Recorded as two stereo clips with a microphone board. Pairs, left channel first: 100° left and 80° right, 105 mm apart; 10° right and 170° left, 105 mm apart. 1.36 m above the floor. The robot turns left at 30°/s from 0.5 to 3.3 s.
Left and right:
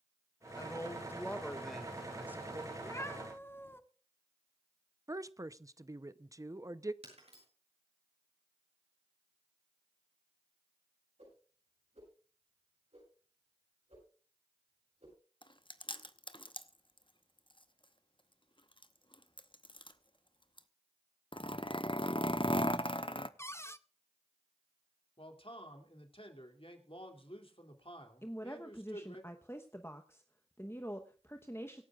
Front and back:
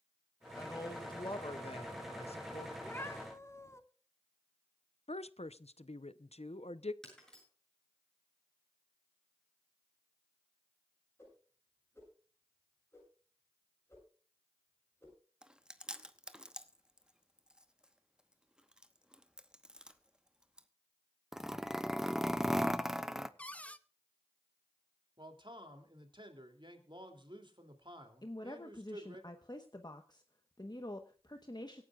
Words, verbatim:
First persons to be written to are Dick. While Tom, in the tender, yanked logs loose from the pile. In whatever position I placed the box, the needle pertinacious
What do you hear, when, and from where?
0.6 s a woman speaking: 45° left, 1.9 m; by 2.7 s 15° right, 1.9 m
2.8 s a cat meowing: 55° left, 1.1 m; by 3.8 s 40° left, 1.1 m
5.1 s a woman speaking: 20° right, 0.7 m
7.0 s breaking glass: 95° right, 7.5 m
11.2 s a whoosh: 75° right, 8 m
15.4 s chewing: 90° left, 0.9 m
21.3 s a zipper: 85° left, 0.7 m
23.4 s a cupboard door: 55° left, 0.7 m
25.2 s a man speaking: 130° left, 2.5 m
28.2 s a woman speaking: 35° left, 1.0 m